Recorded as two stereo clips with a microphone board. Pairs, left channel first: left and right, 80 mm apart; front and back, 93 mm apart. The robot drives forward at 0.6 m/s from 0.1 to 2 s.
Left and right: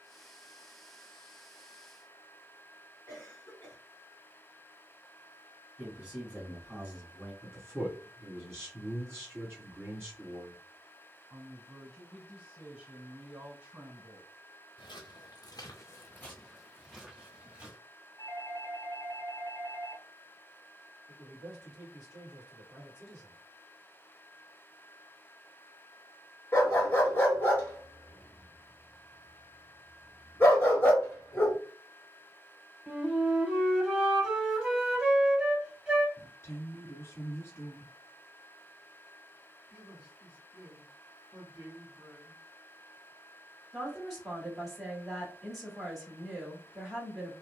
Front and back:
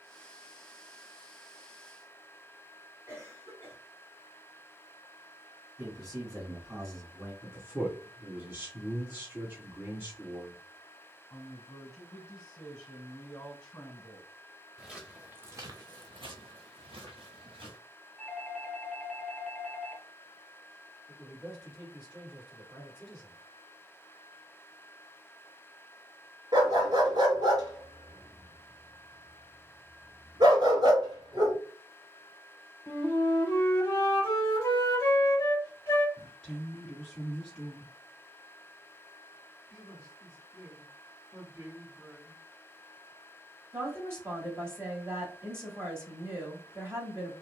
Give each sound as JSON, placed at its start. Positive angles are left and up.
{"t": 3.1, "sound": "a cough", "azimuth_deg": 145, "distance_m": 1.2}
{"t": 5.8, "sound": "a man speaking", "azimuth_deg": -155, "distance_m": 1.9}
{"t": 7.4, "sound": "a man speaking", "azimuth_deg": -135, "distance_m": 1.9}
{"t": 11.3, "sound": "a woman speaking", "azimuth_deg": -40, "distance_m": 1.1}
{"t": 14.8, "sound": "footsteps", "azimuth_deg": 95, "distance_m": 0.7}
{"t": 18.2, "sound": "a doorbell", "azimuth_deg": 90, "distance_m": 1.8}
{"t": 21.1, "sound": "a man speaking", "azimuth_deg": 170, "distance_m": 1.9}
{"t": 26.5, "sound": "a dog barking", "azimuth_deg": 150, "distance_m": 1.0}
{"t": 32.9, "sound": "a flute", "azimuth_deg": -20, "distance_m": 0.7}
{"t": 36.2, "sound": "a woman speaking", "azimuth_deg": 80, "distance_m": 1.3}
{"t": 39.7, "sound": "a man speaking", "azimuth_deg": -150, "distance_m": 1.9}
{"t": 43.7, "sound": "a woman speaking", "azimuth_deg": 180, "distance_m": 1.1}